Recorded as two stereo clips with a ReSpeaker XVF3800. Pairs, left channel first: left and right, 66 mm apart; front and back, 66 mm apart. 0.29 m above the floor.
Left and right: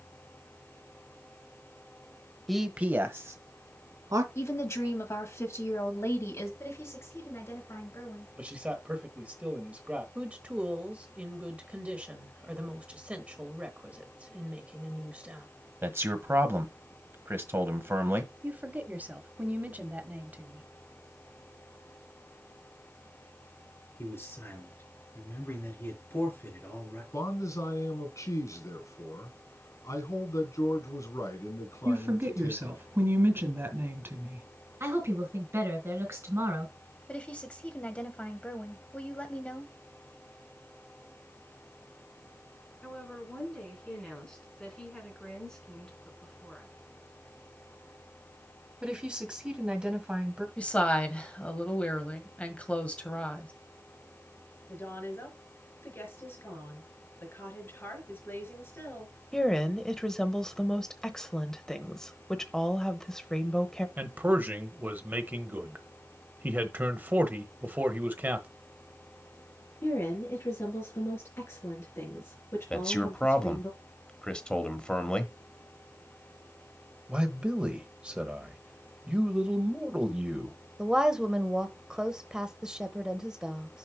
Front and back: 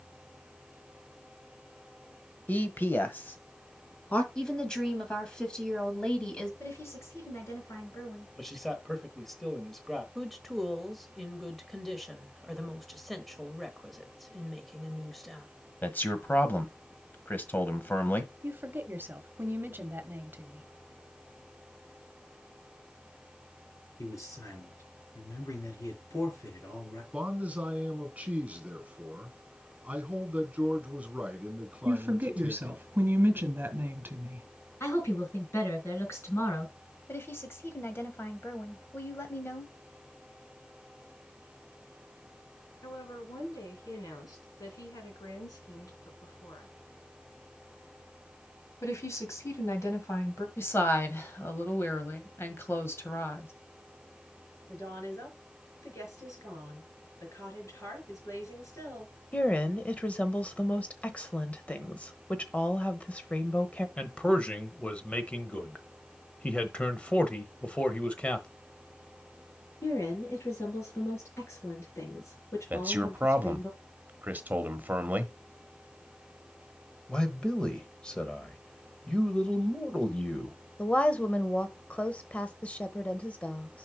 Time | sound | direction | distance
2.5 | a man speaking | 10° left | 0.9 m
4.3 | a woman speaking | 75° left | 1.7 m
6.6 | a woman speaking | 45° left | 4.5 m
8.4 | a man speaking | 85° right | 1.4 m
10.2 | a woman speaking | 85° right | 1.3 m
15.8 | a man speaking | 55° right | 1.2 m
18.4 | a woman speaking | 140° right | 1.1 m
24.0 | a man speaking | 35° left | 4.5 m
27.1 | a man speaking | 110° left | 2.5 m
31.9 | a woman speaking | 130° right | 1.8 m
34.8 | a woman speaking | 45° right | 4 m
37.1 | a woman speaking | 30° left | 1.5 m
42.8 | a woman speaking | 15° left | 3.5 m
48.8 | a woman speaking | 20° right | 2 m
50.6 | a woman speaking | 30° left | 1.8 m
54.7 | a woman speaking | 40° left | 4.5 m
59.3 | a woman speaking | 25° left | 1.0 m
64.0 | a man speaking | 60° right | 1.1 m
69.8 | a woman speaking | 45° left | 3.5 m
72.7 | a man speaking | 150° left | 1.1 m
77.1 | a man speaking | 50° right | 1.3 m
80.8 | a woman speaking | 30° right | 0.9 m